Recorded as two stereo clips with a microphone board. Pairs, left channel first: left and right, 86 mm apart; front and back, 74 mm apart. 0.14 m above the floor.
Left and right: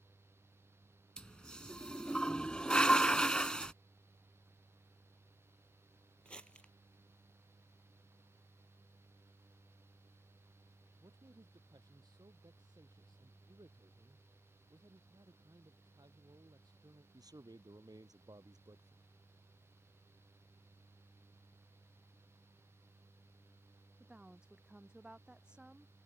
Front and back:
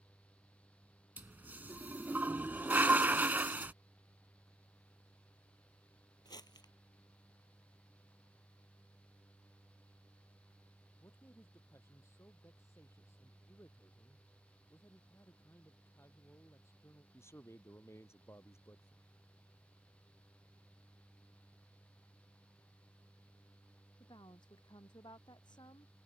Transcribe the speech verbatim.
What made his depression so vexatious and irritating was that he had a kind of casual external... He surveyed the remains of Bobby's breakfast. The balance would come to about that sum.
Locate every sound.
1.2 s a toilet flushing: 155° left
6.2 s crumpling: 15° left
11.0 s a man speaking: 50° right
17.1 s a man speaking: 50° right
24.0 s a woman speaking: 10° right